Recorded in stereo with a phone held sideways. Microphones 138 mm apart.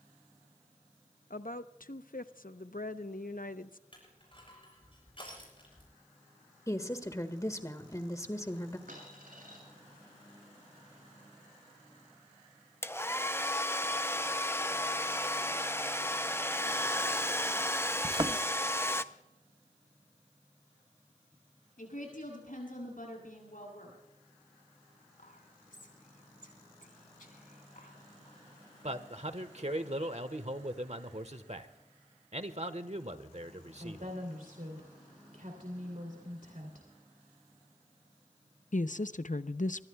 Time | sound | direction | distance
1.3 | a woman speaking | 80° left | 0.7 m
3.9 | crushing | 40° left (ahead or behind) | 7 m
6.7 | a woman speaking | 25° left (ahead or behind) | 1.5 m
8.9 | a dropped coin | 85° right | 7 m
12.8 | a hair dryer | 15° left (ahead or behind) | 0.5 m
18.0 | a thud | 35° right (ahead or behind) | 0.5 m
21.8 | a woman speaking | 75° left (ahead or behind) | 7.5 m
25.2 | whispering | 75° left (ahead or behind) | 4 m
28.8 | a man speaking | 50° right (ahead or behind) | 1.1 m
33.8 | a woman speaking | 70° right (ahead or behind) | 3 m
38.7 | a woman speaking | 65° left (ahead or behind) | 0.6 m